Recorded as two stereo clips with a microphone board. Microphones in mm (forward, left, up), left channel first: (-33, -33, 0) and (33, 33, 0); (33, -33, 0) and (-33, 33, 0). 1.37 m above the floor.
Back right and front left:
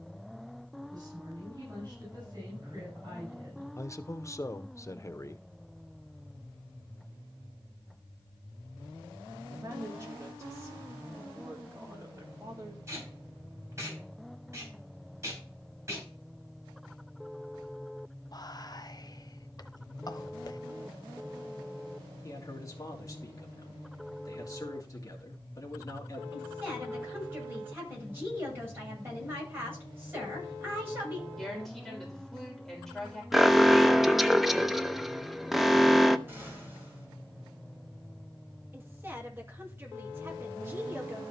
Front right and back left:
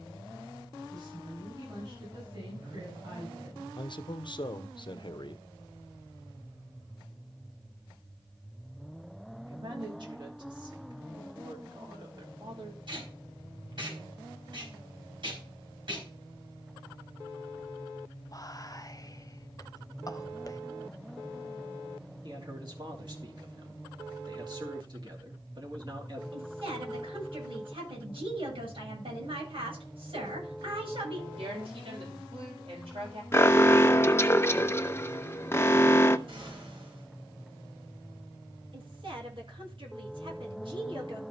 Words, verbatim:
He smilingly lunched at the same crib I did. I suppose so, said Harry. The man that you went to see in the Lord God of their father. He had heard his father speak of him. They had served together, but it was now evident. Instead of the comfortably tepid, genial ghost I have been in my past, sir, I shall be guaranteed under the food and drug act. Instead of the comfortably tepid, genial ghost.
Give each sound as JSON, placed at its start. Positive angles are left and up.
{"t": 0.9, "sound": "a woman speaking", "azimuth_deg": 90, "distance_m": 6.0}
{"t": 3.8, "sound": "a man speaking", "azimuth_deg": -80, "distance_m": 0.7}
{"t": 9.4, "sound": "a woman speaking", "azimuth_deg": 100, "distance_m": 3.5}
{"t": 12.9, "sound": "tape being pulled", "azimuth_deg": 105, "distance_m": 5.0}
{"t": 18.3, "sound": "whispering", "azimuth_deg": -95, "distance_m": 0.9}
{"t": 22.2, "sound": "a man speaking", "azimuth_deg": 170, "distance_m": 2.5}
{"t": 26.3, "sound": "a woman speaking", "azimuth_deg": 110, "distance_m": 8.5}
{"t": 31.4, "sound": "a woman speaking", "azimuth_deg": 140, "distance_m": 4.0}
{"t": 33.3, "sound": "an alarm", "azimuth_deg": -40, "distance_m": 0.5}
{"t": 36.3, "sound": "an explosion", "azimuth_deg": 115, "distance_m": 4.0}
{"t": 38.7, "sound": "a woman speaking", "azimuth_deg": 110, "distance_m": 2.5}